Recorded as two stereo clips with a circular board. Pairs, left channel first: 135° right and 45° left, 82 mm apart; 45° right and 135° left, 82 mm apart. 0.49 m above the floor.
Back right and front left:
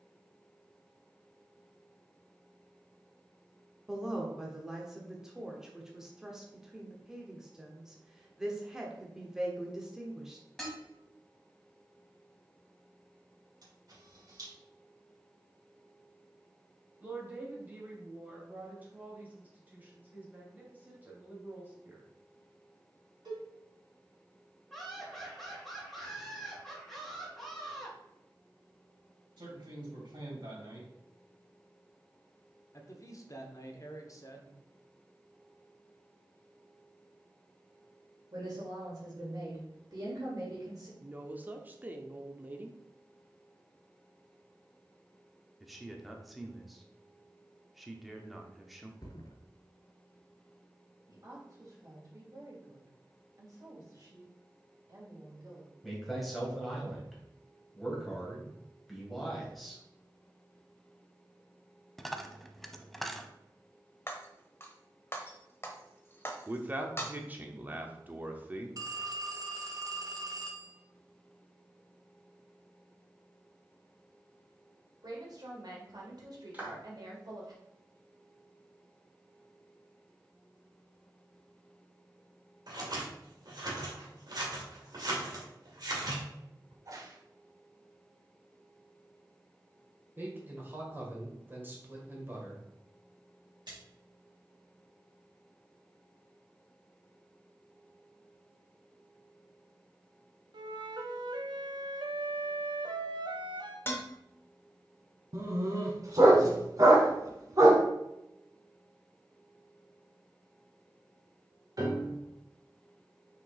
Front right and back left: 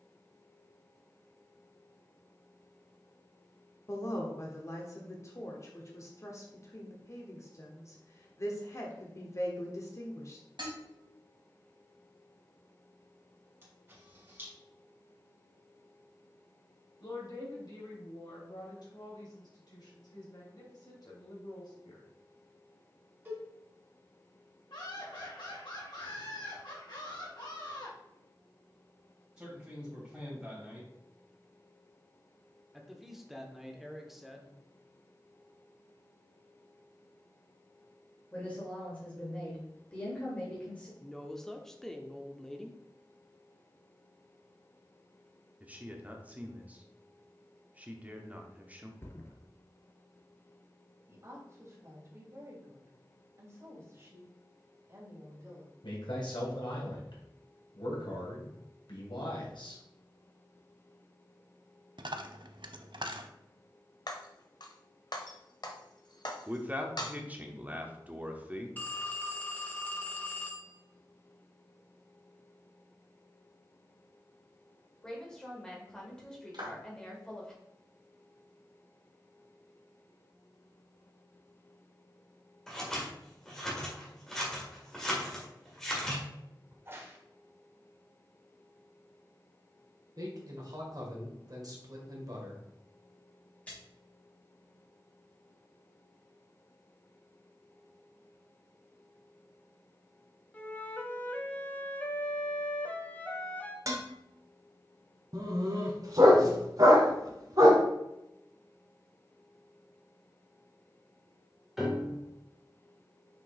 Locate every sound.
3.9 s a woman speaking: 35° right, 1.3 m
10.6 s dishes clattering: 140° left, 1.9 m
13.6 s a camera shutter: 75° left, 3 m
17.0 s a woman speaking: 20° right, 2.5 m
23.2 s a cowbell: 65° left, 3.5 m
24.7 s laughter: 45° right, 3 m
29.4 s a man speaking: 60° left, 3.5 m
32.7 s a man speaking: 140° right, 1.0 m
38.3 s a woman speaking: 25° left, 2 m
41.0 s a woman speaking: 30° left, 0.7 m
45.6 s a man speaking: 135° left, 0.9 m
49.0 s a thud: 100° right, 0.9 m
51.1 s a woman speaking: 80° left, 2.5 m
55.8 s a man speaking: 45° right, 2.5 m
62.0 s a dropped coin: 140° left, 0.6 m
64.1 s breaking glass: 75° right, 1.0 m
66.5 s a man speaking: 90° left, 0.9 m
68.8 s a phone ringing: 15° left, 1.0 m
75.0 s a woman speaking: 35° left, 2.0 m
76.5 s a clap: 115° left, 2 m
82.7 s scissors: 35° left, 1.8 m
86.7 s a crack: 80° left, 1.2 m
90.2 s a man speaking: 105° left, 1.9 m
93.7 s a splash: 25° left, 3 m
100.5 s a flute: 25° left, 0.7 m
103.9 s dishes clattering: 170° left, 0.9 m
105.3 s a dog barking: 90° left, 1.5 m
111.8 s a piano: 45° left, 1.9 m